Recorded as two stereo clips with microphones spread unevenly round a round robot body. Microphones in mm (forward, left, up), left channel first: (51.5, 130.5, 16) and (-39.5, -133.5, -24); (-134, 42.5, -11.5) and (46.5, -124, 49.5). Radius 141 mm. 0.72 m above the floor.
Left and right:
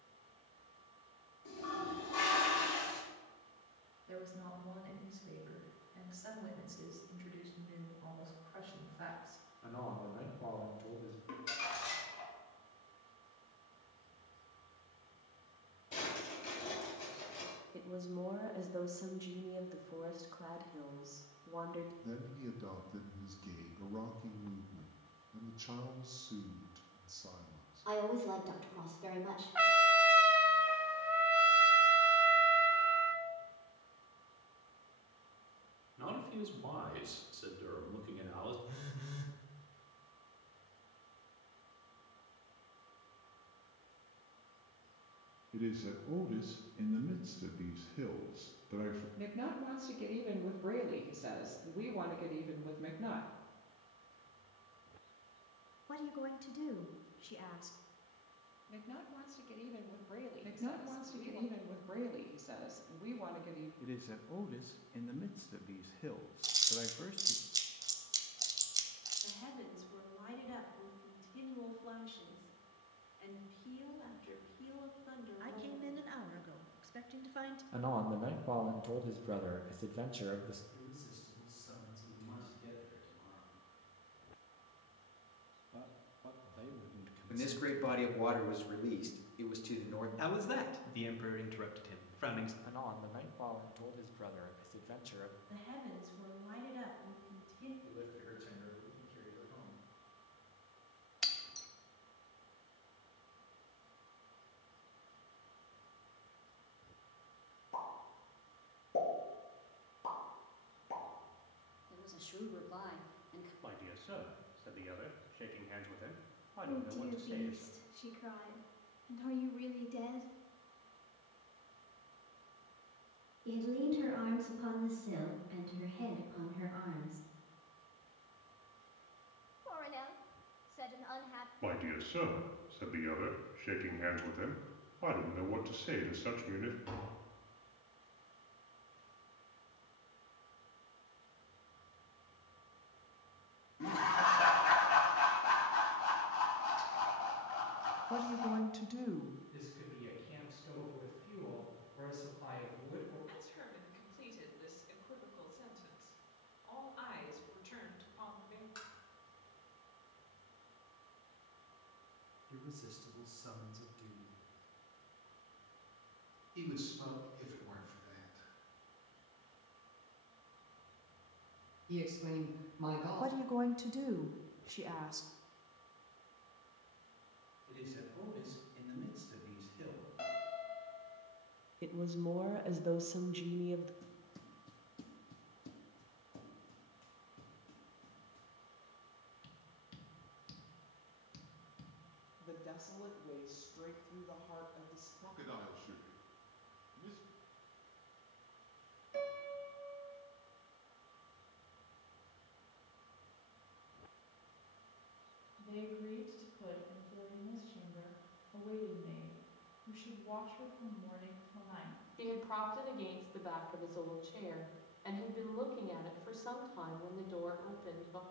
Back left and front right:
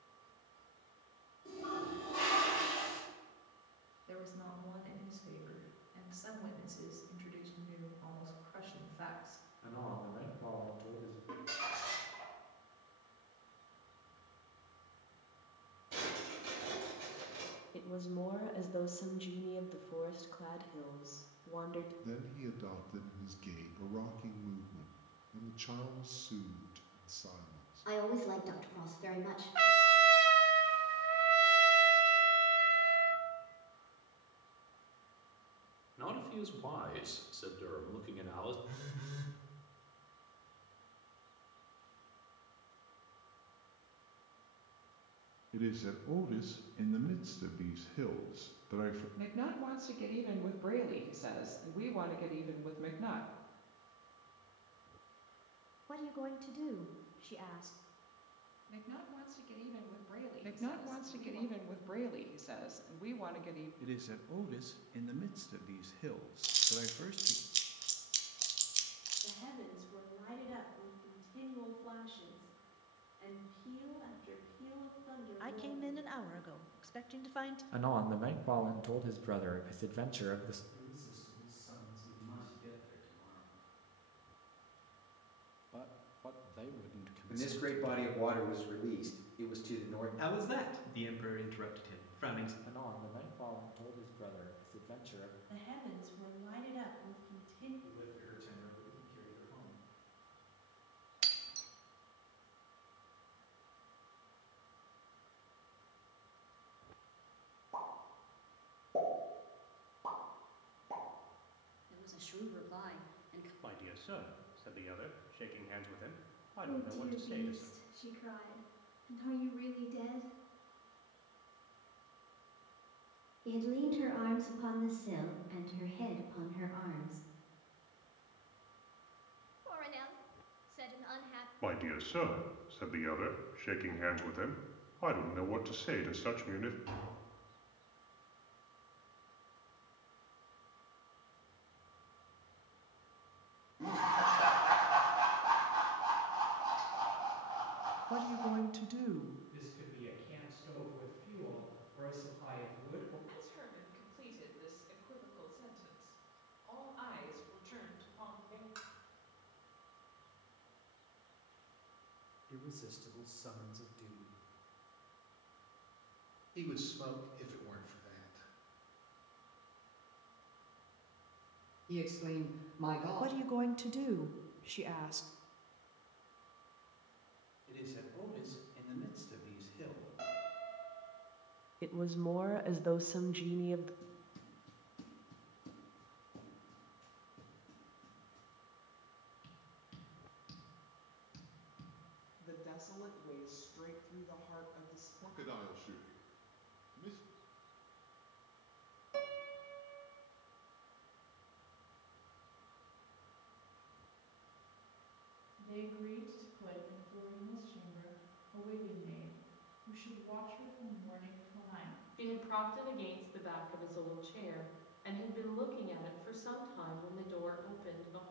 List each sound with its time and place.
1.4 s a toilet flushing: 60° left, 4 m
4.1 s a woman speaking: 70° right, 4 m
9.6 s a man speaking: 135° left, 1.7 m
11.3 s crumpling: 40° left, 2.5 m
15.9 s a drawer: 5° left, 3 m
17.7 s a woman speaking: 175° right, 1.1 m
22.0 s a man speaking: 90° right, 0.7 m
27.9 s a woman speaking: 175° right, 2.5 m
29.6 s a trumpet: 20° right, 0.6 m
36.0 s a man speaking: 140° right, 2 m
38.6 s a phone buzzing: 40° right, 1.9 m
45.5 s a man speaking: 65° right, 0.6 m
49.2 s a woman speaking: 55° right, 0.9 m
55.9 s a woman speaking: 80° left, 0.7 m
58.7 s a woman speaking: straight ahead, 1.3 m
60.4 s a woman speaking: 155° right, 1.1 m
63.8 s a man speaking: 20° right, 0.5 m
66.4 s chewing: 30° right, 0.7 m
69.2 s a woman speaking: 35° left, 2 m
75.4 s a woman speaking: 145° right, 0.8 m
77.7 s a man speaking: 65° right, 0.6 m
80.7 s a man speaking: 40° left, 4 m
82.0 s a man speaking: 10° left, 5 m
85.7 s a man speaking: 140° right, 1.1 m
87.3 s a man speaking: 85° left, 1.3 m
90.2 s a man speaking: 115° left, 1.2 m
92.6 s a man speaking: 80° left, 0.9 m
95.5 s a woman speaking: 55° right, 4.5 m
97.8 s a man speaking: 80° left, 3 m
101.2 s breaking glass: 20° right, 0.6 m
107.7 s a pop: 30° left, 3.5 m
111.9 s a woman speaking: 5° right, 1.2 m
113.6 s a man speaking: 125° right, 1.0 m
116.7 s a woman speaking: 100° left, 1.7 m
123.5 s a woman speaking: 110° right, 1.9 m
129.7 s a woman speaking: 15° right, 0.7 m
131.6 s a man speaking: 150° right, 1.2 m
136.9 s tapping: 20° right, 3.5 m
143.8 s laughter: 40° left, 1.4 m
148.1 s a woman speaking: 30° right, 0.7 m
149.5 s a woman speaking: 15° left, 4.5 m
153.3 s a woman speaking: 40° left, 2.5 m
158.8 s tapping: 5° right, 3 m
162.5 s a man speaking: 135° right, 2.5 m
166.6 s a man speaking: 100° right, 4 m
171.9 s a man speaking: 100° right, 2 m
173.2 s a woman speaking: 100° right, 0.7 m
177.7 s a man speaking: 160° right, 2.5 m
180.2 s a piano: 10° left, 2.0 m
181.8 s a woman speaking: 145° right, 0.5 m
184.0 s footsteps: 170° left, 1.9 m; by 188.4 s 50° left, 5 m
189.4 s tapping: 90° left, 1.3 m
192.4 s a woman speaking: 130° left, 0.9 m
195.2 s a man speaking: 100° right, 1.0 m
199.1 s a piano: 65° right, 1.2 m
205.6 s a woman speaking: 5° left, 4.5 m
212.2 s a woman speaking: 150° left, 2.0 m